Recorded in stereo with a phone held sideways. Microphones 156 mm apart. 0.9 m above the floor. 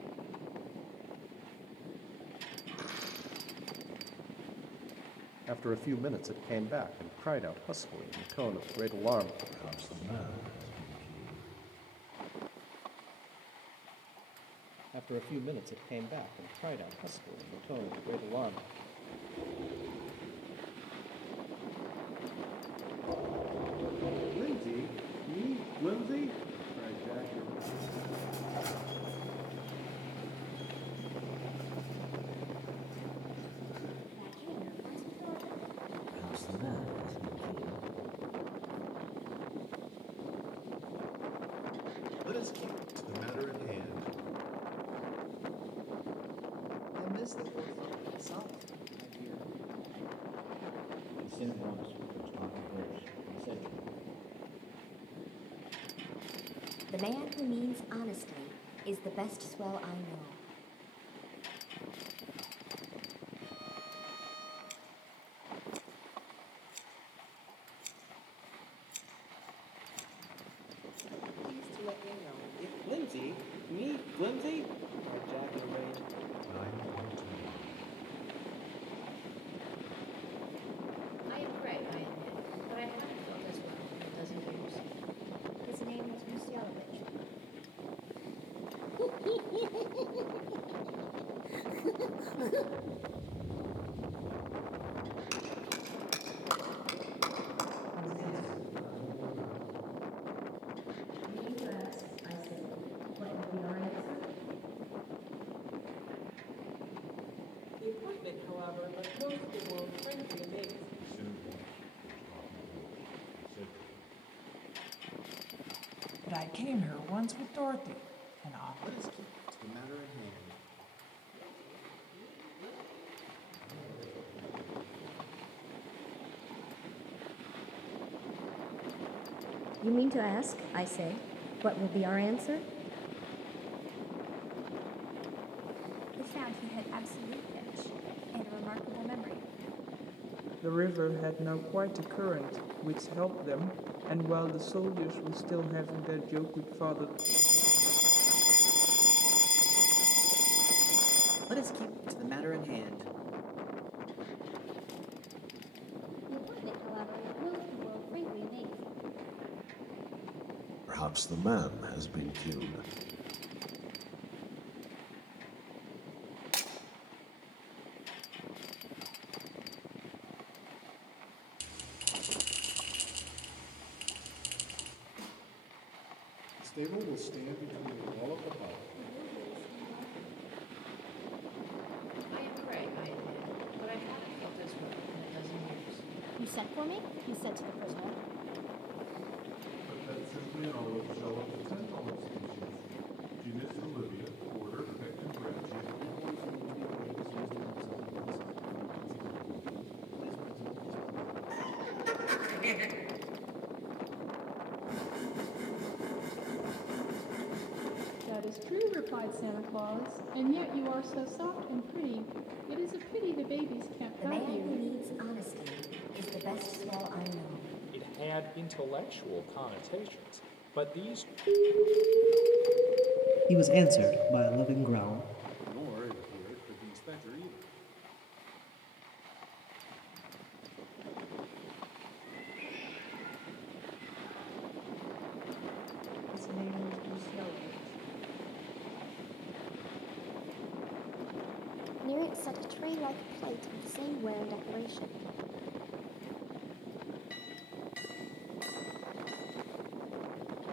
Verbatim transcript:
After a few minutes, it came back and cried out huskily in a tone of great alarm. Perhaps the man has been killed. After a few minutes, it came back and cried out huskily in a tone of great alarm. Lindsay? Me? Lindsay? cried Jack. Let us keep to the matter at hand. I miss the poor fellow himself, my dear. He sent once with Doctor Bush, he said. The man who means honestly is the best swell I know. Lindsay? Me? Lindsay? cried Jack in a rage. nine point two. I am Greg, I admit, but I haven't felt as well in a dozen years. His name was Musyalovich. However, but most of the world friendly and makes. But I came here once with Dorothy, and I'll... Let us keep to the matter at hand. You mean to ask, I say, what will be our answer? We found he had absolute pitch and a remarkable memory. The river had now quite a current, which helped them, and while the soldiers were still having their joke with Father... Let us keep to the matter in hand. The appointment, however, most people are frankly amazed. Perhaps the man has been killed. The stable will stand between the wall of the hut. I am Craig, I admit, but I haven't felt this way in a dozen years. You sent for me? You said to the prisoner. But that's simply an olive shell of the ten olive species. Genus Olivia, order Pecten branchia. That is true, replied Santa Claus, and yet you are so soft and pretty. It is a pity the babies can't have you. The man who needs honesty is the best swell I know. It had intellectual connotations, but these... He was answered by a loving growl. Nor, it appeared, could the inspector either. His name was Musyalovich. Near it sat a tray-like plate of the same ware and decoration.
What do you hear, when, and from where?
2.7 s a dropped coin: 20° right (ahead or behind), 6 m
5.5 s a man speaking: 20° right (ahead or behind), 0.6 m
9.5 s a man speaking: 15° right (ahead or behind), 5 m
14.9 s a man speaking: 50° right (ahead or behind), 0.6 m
19.1 s knocking: 65° right (ahead or behind), 5.5 m
24.3 s a man speaking: 5° right (ahead or behind), 1.9 m
27.6 s a squeak: 25° left (ahead or behind), 2.5 m
34.1 s a woman speaking: 80° right, 8 m
36.1 s a man speaking: 25° right (ahead or behind), 8.5 m
42.3 s a man speaking: 10° left (ahead or behind), 2.5 m
47.0 s a woman speaking: 25° right (ahead or behind), 1.9 m
51.2 s a man speaking: 50° right (ahead or behind), 1.8 m
56.9 s a woman speaking: centre (ahead or behind), 1.0 m
63.4 s a violin: 25° right (ahead or behind), 4.5 m
64.7 s scissors: 55° right (ahead or behind), 1.6 m
71.4 s a woman speaking: centre (ahead or behind), 2 m
72.9 s a man speaking: 45° right (ahead or behind), 1.3 m
76.5 s a man speaking: 25° left (ahead or behind), 2 m
81.3 s a woman speaking: 85° right, 4 m
85.7 s a woman speaking: 55° right (ahead or behind), 3 m
89.0 s laughter: 30° left (ahead or behind), 0.7 m
92.8 s a bird: 40° right (ahead or behind), 7 m
95.3 s a clap: 50° right (ahead or behind), 3.5 m
97.9 s a man speaking: 65° right (ahead or behind), 7.5 m
101.3 s a woman speaking: 20° right (ahead or behind), 4.5 m
107.8 s a woman speaking: 35° right (ahead or behind), 2.5 m
111.0 s a man speaking: 10° left (ahead or behind), 1.7 m
116.3 s a woman speaking: centre (ahead or behind), 1.2 m
118.8 s a man speaking: 30° right (ahead or behind), 1.2 m
121.3 s a man speaking: 65° right (ahead or behind), 10 m
123.6 s a man speaking: 35° right (ahead or behind), 7.5 m
129.8 s a woman speaking: 15° right (ahead or behind), 0.6 m
136.2 s a woman speaking: 15° right (ahead or behind), 1.6 m
140.6 s a woman speaking: 20° right (ahead or behind), 0.8 m
147.2 s a fire alarm: 25° left (ahead or behind), 1.8 m
151.5 s a man speaking: 15° right (ahead or behind), 1.1 m
156.3 s a woman speaking: 30° right (ahead or behind), 1.3 m
160.9 s a man speaking: 20° right (ahead or behind), 0.9 m
166.5 s breaking glass: 70° right (ahead or behind), 1.8 m
171.6 s a bell: 65° right (ahead or behind), 1.8 m
175.2 s a snare drum: 70° right (ahead or behind), 3 m
176.6 s a man speaking: 45° right (ahead or behind), 2.0 m
179.0 s a woman speaking: 60° right (ahead or behind), 6.5 m
182.3 s a woman speaking: 75° right (ahead or behind), 4 m
186.4 s a woman speaking: 30° right (ahead or behind), 0.5 m
189.9 s a man speaking: 20° right (ahead or behind), 9 m
195.9 s a man speaking: 45° right (ahead or behind), 7 m
201.5 s laughter: 45° right (ahead or behind), 5 m
204.9 s sawing: 35° right (ahead or behind), 7 m
208.3 s a woman speaking: 30° right (ahead or behind), 0.9 m
214.2 s a woman speaking: 15° right (ahead or behind), 5 m
217.9 s a man speaking: 35° left (ahead or behind), 0.8 m
221.5 s an explosion: 75° right (ahead or behind), 2 m
223.5 s a man speaking: 50° left (ahead or behind), 1.1 m
225.7 s a man speaking: 25° right (ahead or behind), 1.4 m
232.2 s a cat meowing: 55° right (ahead or behind), 4.5 m
236.3 s a woman speaking: 20° right (ahead or behind), 2.5 m
242.0 s a woman speaking: 25° left (ahead or behind), 0.6 m
247.3 s a clink: 10° right (ahead or behind), 3.5 m